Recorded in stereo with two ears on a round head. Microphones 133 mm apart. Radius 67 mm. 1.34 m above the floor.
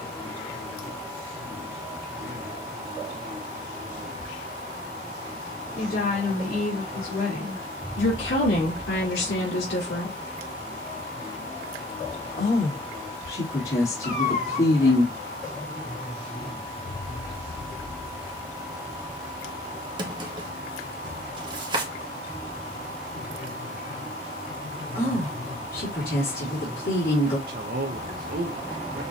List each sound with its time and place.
5.8 s a woman speaking: 65° left (ahead or behind), 2.5 m
8.0 s a woman speaking: 85° left, 3.5 m
12.4 s a woman speaking: 50° left (ahead or behind), 2.5 m
14.0 s a cat meowing: 50° left (ahead or behind), 2.5 m
20.0 s a drawer: 30° right (ahead or behind), 1.0 m
24.9 s a woman speaking: 65° left (ahead or behind), 2.5 m
27.5 s a man speaking: 70° right (ahead or behind), 0.6 m